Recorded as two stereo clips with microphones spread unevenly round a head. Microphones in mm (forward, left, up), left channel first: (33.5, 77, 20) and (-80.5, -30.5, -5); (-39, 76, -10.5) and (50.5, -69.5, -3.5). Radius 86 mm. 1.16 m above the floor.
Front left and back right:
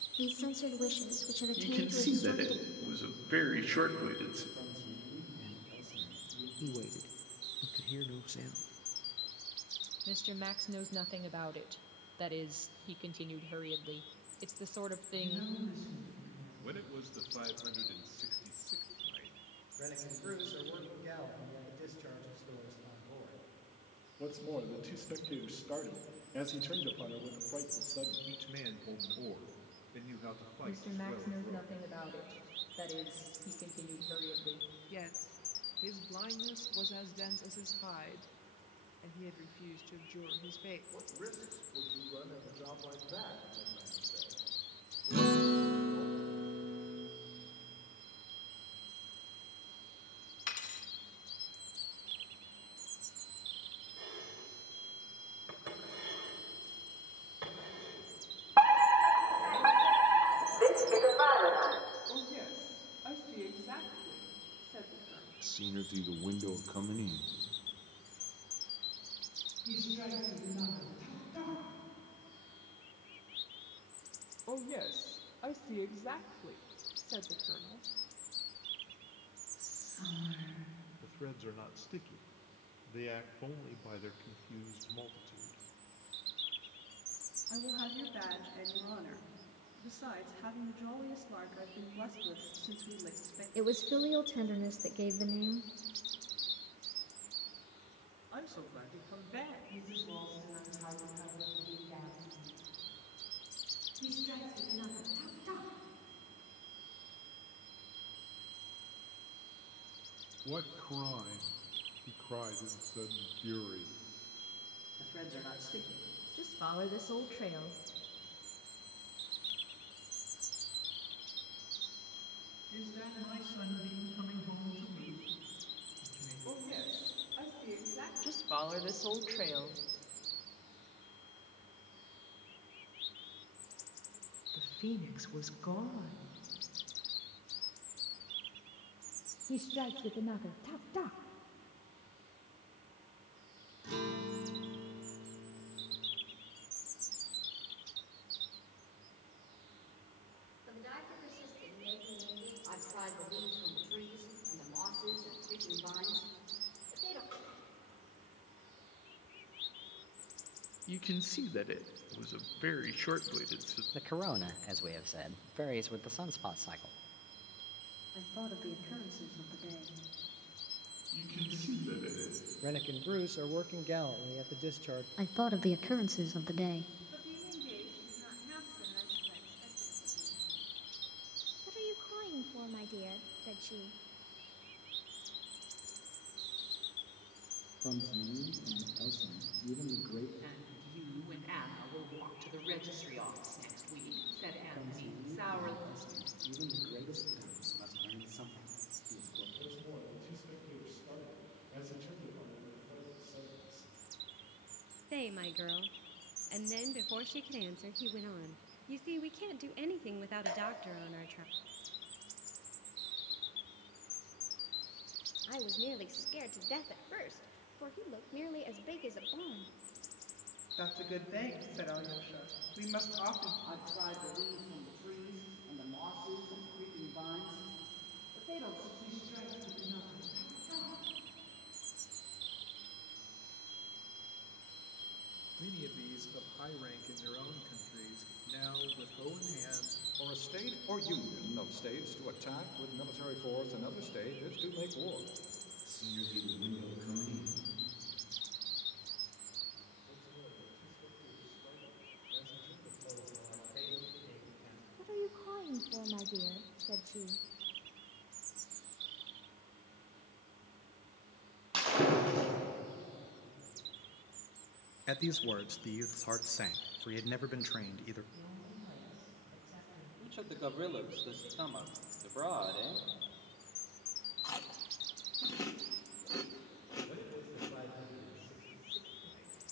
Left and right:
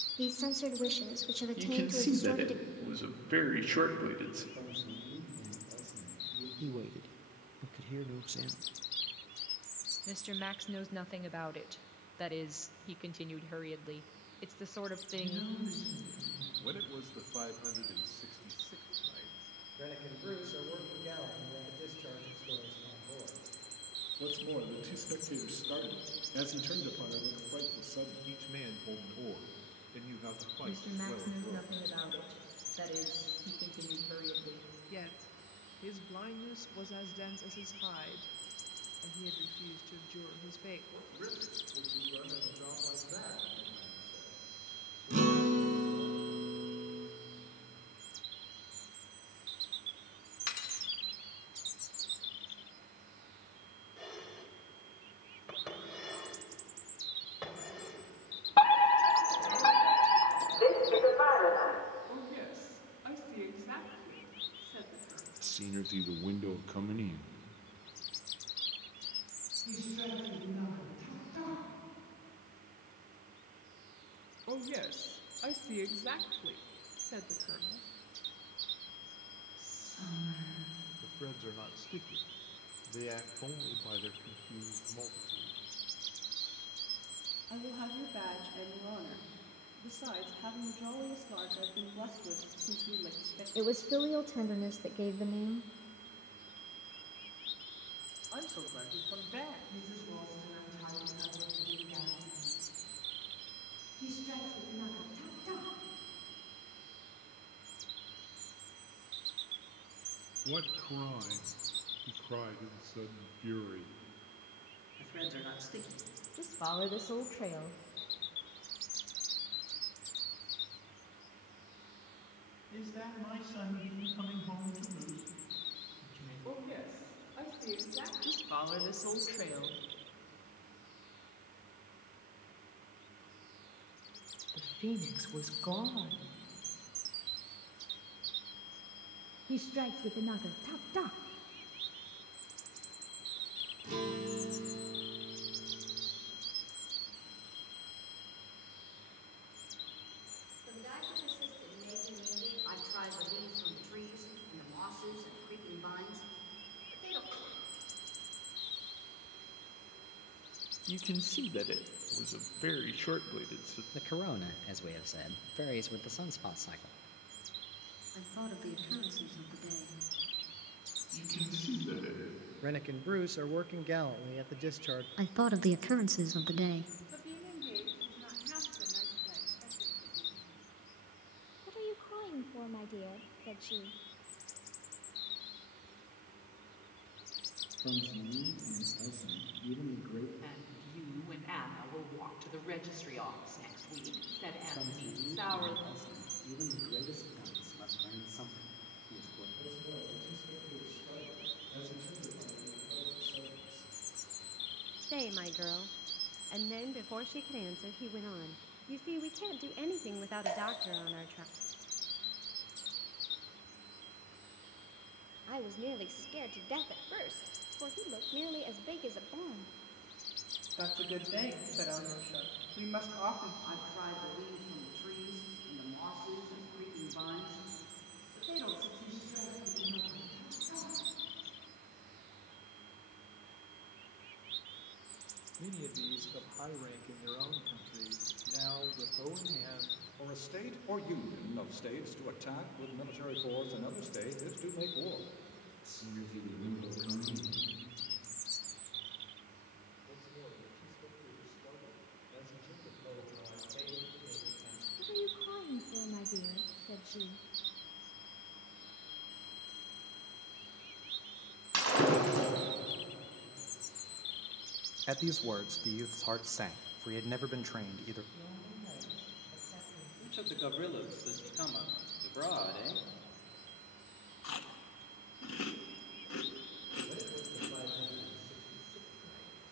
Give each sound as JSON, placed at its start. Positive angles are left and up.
{"t": 0.2, "sound": "a woman speaking", "azimuth_deg": 30, "distance_m": 1.4}
{"t": 1.6, "sound": "a man speaking", "azimuth_deg": -105, "distance_m": 1.9}
{"t": 4.5, "sound": "a man speaking", "azimuth_deg": -115, "distance_m": 4.0}
{"t": 6.6, "sound": "a man speaking", "azimuth_deg": -5, "distance_m": 0.7}
{"t": 10.1, "sound": "a woman speaking", "azimuth_deg": -150, "distance_m": 0.5}
{"t": 15.1, "sound": "a woman speaking", "azimuth_deg": -60, "distance_m": 9.0}
{"t": 16.6, "sound": "a man speaking", "azimuth_deg": -130, "distance_m": 1.6}
{"t": 19.8, "sound": "a man speaking", "azimuth_deg": -135, "distance_m": 4.5}
{"t": 24.2, "sound": "a man speaking", "azimuth_deg": -45, "distance_m": 2.0}
{"t": 28.3, "sound": "a man speaking", "azimuth_deg": -105, "distance_m": 1.4}
{"t": 30.6, "sound": "a woman speaking", "azimuth_deg": -40, "distance_m": 1.9}
{"t": 34.9, "sound": "a woman speaking", "azimuth_deg": 80, "distance_m": 1.1}
{"t": 40.9, "sound": "a man speaking", "azimuth_deg": -50, "distance_m": 4.0}
{"t": 45.1, "sound": "a guitar", "azimuth_deg": -95, "distance_m": 2.5}
{"t": 50.5, "sound": "cutlery clinking", "azimuth_deg": 80, "distance_m": 0.9}
{"t": 54.0, "sound": "dishes clattering", "azimuth_deg": -145, "distance_m": 3.0}
{"t": 58.6, "sound": "a fire alarm", "azimuth_deg": 170, "distance_m": 1.4}
{"t": 62.1, "sound": "a woman speaking", "azimuth_deg": -55, "distance_m": 3.5}
{"t": 65.4, "sound": "a man speaking", "azimuth_deg": -95, "distance_m": 0.7}
{"t": 69.7, "sound": "a woman speaking", "azimuth_deg": -45, "distance_m": 8.0}
{"t": 74.5, "sound": "a woman speaking", "azimuth_deg": -30, "distance_m": 1.0}
{"t": 79.6, "sound": "whispering", "azimuth_deg": -105, "distance_m": 10.0}
{"t": 81.0, "sound": "a man speaking", "azimuth_deg": 75, "distance_m": 0.7}
{"t": 87.5, "sound": "a woman speaking", "azimuth_deg": -115, "distance_m": 2.0}
{"t": 93.5, "sound": "a woman speaking", "azimuth_deg": -135, "distance_m": 0.5}
{"t": 98.3, "sound": "a man speaking", "azimuth_deg": -145, "distance_m": 1.7}
{"t": 99.7, "sound": "a woman speaking", "azimuth_deg": -55, "distance_m": 9.5}
{"t": 104.0, "sound": "a woman speaking", "azimuth_deg": -115, "distance_m": 9.0}
{"t": 110.5, "sound": "a man speaking", "azimuth_deg": -70, "distance_m": 0.7}
{"t": 115.0, "sound": "a man speaking", "azimuth_deg": -25, "distance_m": 2.0}
{"t": 116.3, "sound": "a woman speaking", "azimuth_deg": 50, "distance_m": 1.0}
{"t": 122.7, "sound": "a man speaking", "azimuth_deg": 30, "distance_m": 5.5}
{"t": 126.5, "sound": "a woman speaking", "azimuth_deg": -135, "distance_m": 3.0}
{"t": 128.2, "sound": "a woman speaking", "azimuth_deg": 130, "distance_m": 1.7}
{"t": 134.5, "sound": "a woman speaking", "azimuth_deg": 20, "distance_m": 1.6}
{"t": 139.5, "sound": "a woman speaking", "azimuth_deg": -20, "distance_m": 0.8}
{"t": 143.8, "sound": "a guitar", "azimuth_deg": -105, "distance_m": 2.5}
{"t": 150.7, "sound": "a woman speaking", "azimuth_deg": -105, "distance_m": 4.5}
{"t": 152.7, "sound": "a woman speaking", "azimuth_deg": -75, "distance_m": 4.0}
{"t": 157.3, "sound": "a snare drum", "azimuth_deg": -120, "distance_m": 9.0}
{"t": 160.9, "sound": "a man speaking", "azimuth_deg": 70, "distance_m": 0.7}
{"t": 163.9, "sound": "a man speaking", "azimuth_deg": 150, "distance_m": 0.7}
{"t": 168.1, "sound": "a woman speaking", "azimuth_deg": -55, "distance_m": 2.5}
{"t": 171.1, "sound": "a man speaking", "azimuth_deg": -150, "distance_m": 8.0}
{"t": 172.6, "sound": "a man speaking", "azimuth_deg": -90, "distance_m": 0.5}
{"t": 175.2, "sound": "a woman speaking", "azimuth_deg": -50, "distance_m": 0.5}
{"t": 177.1, "sound": "a woman speaking", "azimuth_deg": -135, "distance_m": 3.0}
{"t": 181.7, "sound": "a woman speaking", "azimuth_deg": -175, "distance_m": 0.7}
{"t": 187.8, "sound": "a man speaking", "azimuth_deg": 90, "distance_m": 1.7}
{"t": 190.4, "sound": "a woman speaking", "azimuth_deg": -155, "distance_m": 4.0}
{"t": 194.8, "sound": "a man speaking", "azimuth_deg": -160, "distance_m": 3.0}
{"t": 199.6, "sound": "a man speaking", "azimuth_deg": -85, "distance_m": 7.0}
{"t": 205.1, "sound": "a woman speaking", "azimuth_deg": -135, "distance_m": 0.5}
{"t": 210.4, "sound": "dripping", "azimuth_deg": -110, "distance_m": 4.5}
{"t": 215.5, "sound": "a woman speaking", "azimuth_deg": -5, "distance_m": 0.8}
{"t": 220.8, "sound": "a woman speaking", "azimuth_deg": 0, "distance_m": 2.5}
{"t": 223.6, "sound": "a woman speaking", "azimuth_deg": -75, "distance_m": 3.0}
{"t": 229.0, "sound": "a woman speaking", "azimuth_deg": -90, "distance_m": 10.0}
{"t": 235.6, "sound": "a man speaking", "azimuth_deg": 5, "distance_m": 1.4}
{"t": 240.2, "sound": "a man speaking", "azimuth_deg": 75, "distance_m": 1.9}
{"t": 245.8, "sound": "a man speaking", "azimuth_deg": -85, "distance_m": 10.0}
{"t": 250.1, "sound": "a man speaking", "azimuth_deg": 45, "distance_m": 4.0}
{"t": 253.0, "sound": "a man speaking", "azimuth_deg": -5, "distance_m": 7.0}
{"t": 255.0, "sound": "a woman speaking", "azimuth_deg": 150, "distance_m": 0.8}
{"t": 261.7, "sound": "breaking glass", "azimuth_deg": -75, "distance_m": 6.0}
{"t": 265.1, "sound": "a man speaking", "azimuth_deg": 15, "distance_m": 0.8}
{"t": 268.3, "sound": "a woman speaking", "azimuth_deg": -145, "distance_m": 5.5}
{"t": 270.2, "sound": "a man speaking", "azimuth_deg": 170, "distance_m": 2.0}
{"t": 274.4, "sound": "chewing", "azimuth_deg": 115, "distance_m": 1.5}
{"t": 277.0, "sound": "a man speaking", "azimuth_deg": -10, "distance_m": 4.0}